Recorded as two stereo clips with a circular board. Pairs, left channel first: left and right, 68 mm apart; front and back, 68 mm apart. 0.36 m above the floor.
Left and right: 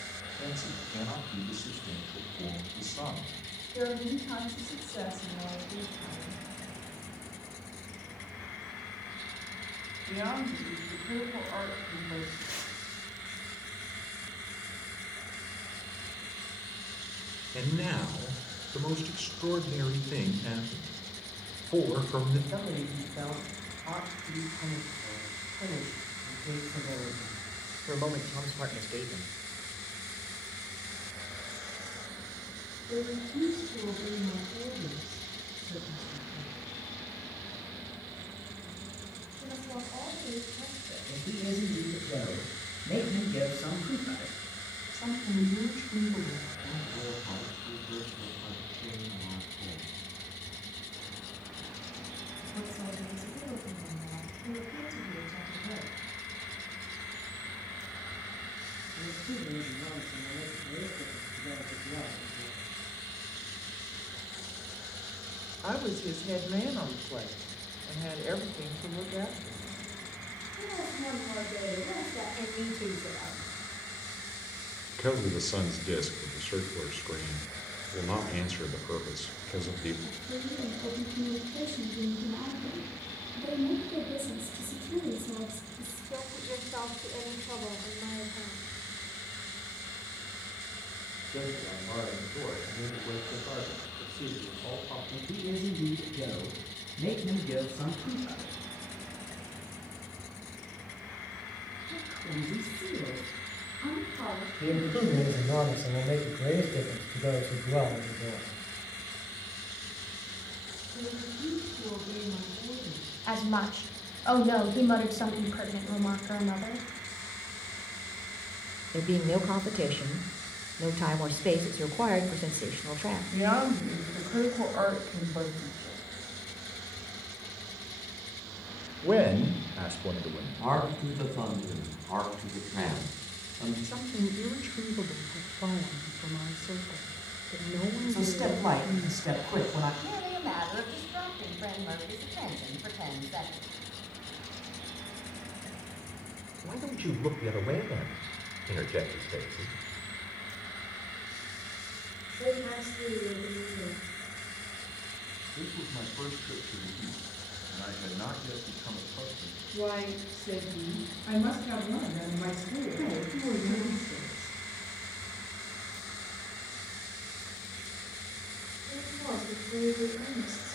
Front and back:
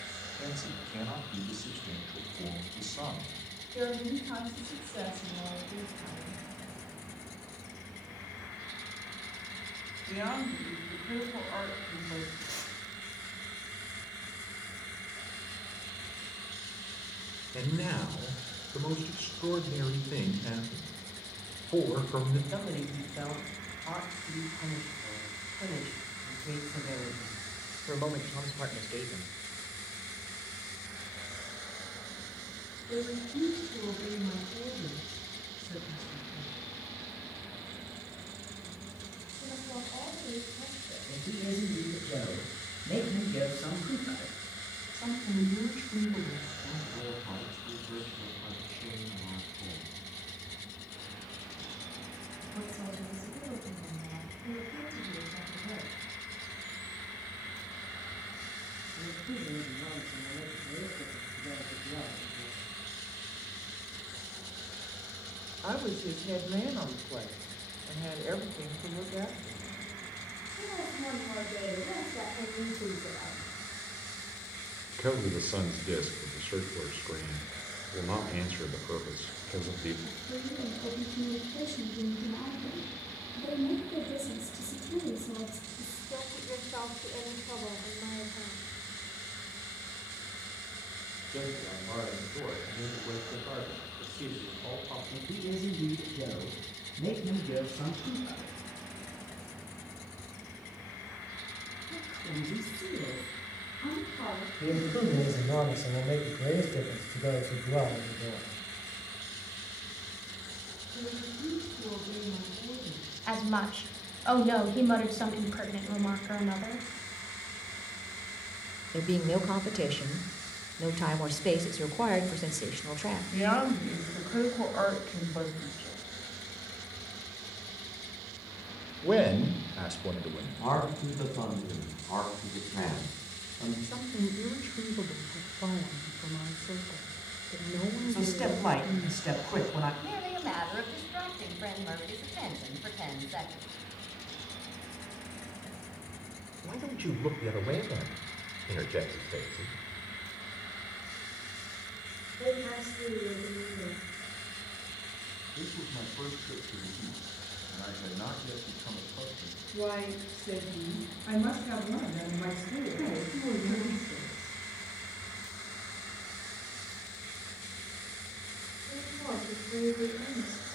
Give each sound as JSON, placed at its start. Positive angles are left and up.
{"t": 0.4, "sound": "a man speaking", "azimuth_deg": 85, "distance_m": 2.5}
{"t": 3.7, "sound": "a woman speaking", "azimuth_deg": 125, "distance_m": 2.0}
{"t": 10.1, "sound": "a woman speaking", "azimuth_deg": -65, "distance_m": 2.5}
{"t": 12.4, "sound": "tape being pulled", "azimuth_deg": -20, "distance_m": 5.0}
{"t": 17.5, "sound": "a man speaking", "azimuth_deg": 5, "distance_m": 1.4}
{"t": 22.5, "sound": "a man speaking", "azimuth_deg": -85, "distance_m": 2.0}
{"t": 27.9, "sound": "a man speaking", "azimuth_deg": -55, "distance_m": 1.0}
{"t": 32.9, "sound": "a woman speaking", "azimuth_deg": -80, "distance_m": 3.5}
{"t": 39.3, "sound": "a woman speaking", "azimuth_deg": -35, "distance_m": 1.9}
{"t": 41.1, "sound": "a man speaking", "azimuth_deg": 50, "distance_m": 5.0}
{"t": 44.9, "sound": "a woman speaking", "azimuth_deg": 115, "distance_m": 2.5}
{"t": 46.6, "sound": "a man speaking", "azimuth_deg": 95, "distance_m": 4.0}
{"t": 52.4, "sound": "a woman speaking", "azimuth_deg": 115, "distance_m": 3.0}
{"t": 59.0, "sound": "a man speaking", "azimuth_deg": 75, "distance_m": 2.5}
{"t": 65.6, "sound": "a woman speaking", "azimuth_deg": 165, "distance_m": 1.0}
{"t": 70.6, "sound": "a woman speaking", "azimuth_deg": 75, "distance_m": 4.0}
{"t": 72.4, "sound": "a woman speaking", "azimuth_deg": 0, "distance_m": 2.0}
{"t": 75.0, "sound": "a man speaking", "azimuth_deg": 175, "distance_m": 1.3}
{"t": 80.0, "sound": "a woman speaking", "azimuth_deg": -35, "distance_m": 3.0}
{"t": 86.1, "sound": "a woman speaking", "azimuth_deg": 10, "distance_m": 1.1}
{"t": 91.3, "sound": "a man speaking", "azimuth_deg": 100, "distance_m": 3.0}
{"t": 95.1, "sound": "a man speaking", "azimuth_deg": 30, "distance_m": 3.5}
{"t": 101.9, "sound": "a woman speaking", "azimuth_deg": -20, "distance_m": 4.0}
{"t": 104.6, "sound": "a man speaking", "azimuth_deg": 35, "distance_m": 2.0}
{"t": 110.9, "sound": "a woman speaking", "azimuth_deg": 35, "distance_m": 2.5}
{"t": 113.3, "sound": "a woman speaking", "azimuth_deg": 75, "distance_m": 1.7}
{"t": 118.9, "sound": "a woman speaking", "azimuth_deg": -90, "distance_m": 0.9}
{"t": 123.3, "sound": "a woman speaking", "azimuth_deg": -65, "distance_m": 1.7}
{"t": 129.0, "sound": "a man speaking", "azimuth_deg": -100, "distance_m": 1.0}
{"t": 130.6, "sound": "a man speaking", "azimuth_deg": -20, "distance_m": 2.5}
{"t": 133.8, "sound": "a woman speaking", "azimuth_deg": -20, "distance_m": 1.3}
{"t": 138.1, "sound": "a man speaking", "azimuth_deg": -75, "distance_m": 2.0}
{"t": 140.0, "sound": "a woman speaking", "azimuth_deg": -90, "distance_m": 2.5}
{"t": 146.6, "sound": "a man speaking", "azimuth_deg": -135, "distance_m": 1.3}
{"t": 152.4, "sound": "a woman speaking", "azimuth_deg": 100, "distance_m": 3.5}
{"t": 155.6, "sound": "a man speaking", "azimuth_deg": 20, "distance_m": 2.0}
{"t": 159.7, "sound": "a woman speaking", "azimuth_deg": 60, "distance_m": 4.5}
{"t": 163.0, "sound": "a woman speaking", "azimuth_deg": 50, "distance_m": 4.5}
{"t": 168.9, "sound": "a woman speaking", "azimuth_deg": -70, "distance_m": 3.5}